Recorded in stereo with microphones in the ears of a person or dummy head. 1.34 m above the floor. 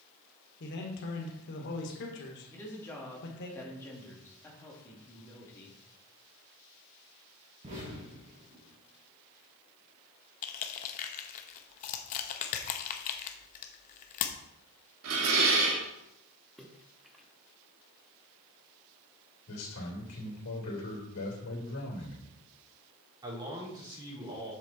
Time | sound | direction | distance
0.6 | a man speaking | 55° left (ahead or behind) | 1.7 m
2.5 | a woman speaking | 10° left (ahead or behind) | 3 m
7.6 | an explosion | 40° right (ahead or behind) | 4.5 m
10.4 | crushing | 40° left (ahead or behind) | 0.9 m
15.0 | dishes clattering | 75° right (ahead or behind) | 1.8 m
16.6 | a splash | centre (ahead or behind) | 1.6 m
19.5 | a man speaking | 75° left (ahead or behind) | 3 m
23.2 | a man speaking | 25° right (ahead or behind) | 4.5 m